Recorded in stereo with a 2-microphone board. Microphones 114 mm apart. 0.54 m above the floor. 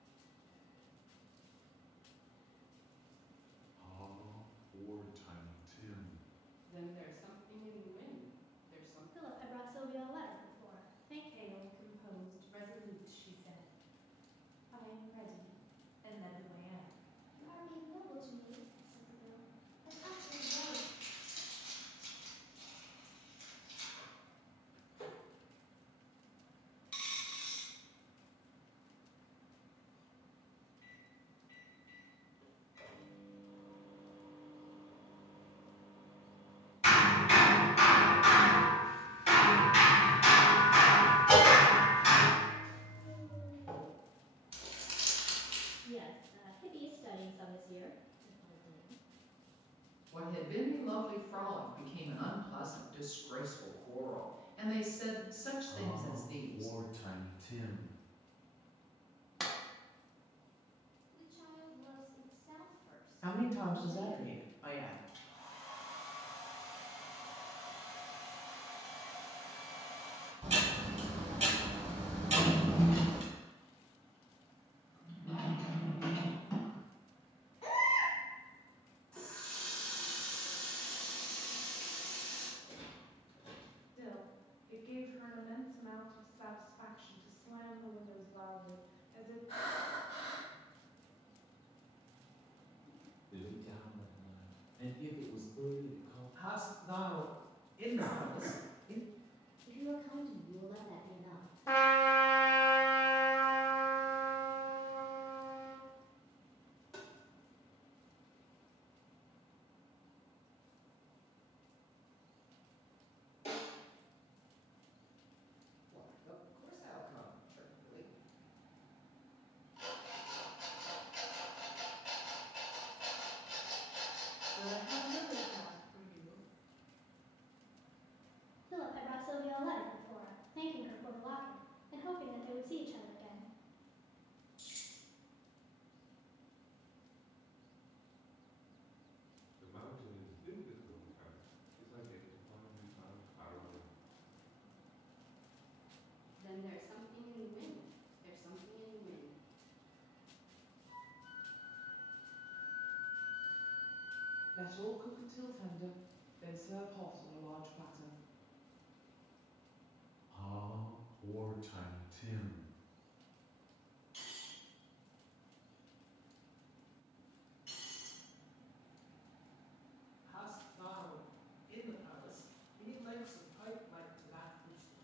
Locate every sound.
3.8 s a man speaking: centre (ahead or behind), 0.7 m
6.7 s a woman speaking: 20° left (ahead or behind), 1.2 m
9.1 s a woman speaking: centre (ahead or behind), 0.7 m
11.3 s a woman speaking: 30° left (ahead or behind), 0.9 m
17.3 s a woman speaking: 55° left (ahead or behind), 1.5 m
19.9 s crumpling: 50° left (ahead or behind), 1.8 m
24.0 s a microwave: 55° left (ahead or behind), 1.6 m
26.9 s a dropped coin: 10° left (ahead or behind), 0.5 m
30.8 s a microwave: 30° left (ahead or behind), 0.8 m
36.8 s hammering: 90° left, 1.8 m
41.3 s a bell: 10° left (ahead or behind), 1.0 m
44.5 s crumpling: 55° right (ahead or behind), 0.6 m
45.8 s a woman speaking: 15° left (ahead or behind), 1.0 m
50.1 s a woman speaking: 50° left (ahead or behind), 1.9 m
55.7 s a man speaking: 55° left (ahead or behind), 1.9 m
59.4 s a clap: centre (ahead or behind), 0.6 m
61.1 s a woman speaking: 40° left (ahead or behind), 1.4 m
63.2 s a woman speaking: 20° left (ahead or behind), 0.7 m
65.1 s a hair dryer: 30° left (ahead or behind), 0.8 m
70.4 s ticking: 85° right, 0.9 m
72.2 s a drawer: 30° left (ahead or behind), 1.0 m
77.6 s a baby crying: 70° left (ahead or behind), 1.4 m
79.1 s a running tap: 10° left (ahead or behind), 0.6 m
82.6 s a rattle: 60° left (ahead or behind), 1.9 m
84.0 s a woman speaking: 60° left (ahead or behind), 1.7 m
89.5 s breathing: 65° left (ahead or behind), 0.9 m
93.3 s a man speaking: 50° left (ahead or behind), 1.6 m
96.3 s a man speaking: 15° right (ahead or behind), 1.2 m
98.0 s a cough: 15° right (ahead or behind), 0.6 m
99.7 s a woman speaking: 50° right (ahead or behind), 1.0 m
101.7 s a trumpet: 25° left (ahead or behind), 0.5 m
106.9 s tapping: centre (ahead or behind), 1.2 m
113.5 s a snare drum: 75° left (ahead or behind), 1.6 m
115.9 s a man speaking: 35° left (ahead or behind), 1.6 m
119.8 s an alarm clock: centre (ahead or behind), 1.2 m
124.6 s a woman speaking: 10° left (ahead or behind), 0.7 m
128.7 s a woman speaking: 40° left (ahead or behind), 0.8 m
134.6 s keys jangling: 35° left (ahead or behind), 1.0 m
139.6 s a man speaking: 60° left (ahead or behind), 1.8 m
146.4 s a woman speaking: 10° right (ahead or behind), 1.1 m
150.9 s a flute: 55° left (ahead or behind), 0.9 m
154.6 s a woman speaking: 20° left (ahead or behind), 1.0 m
160.3 s a man speaking: 50° left (ahead or behind), 1.9 m
164.1 s cutlery clinking: 75° left (ahead or behind), 1.8 m
170.2 s a man speaking: 40° left (ahead or behind), 1.6 m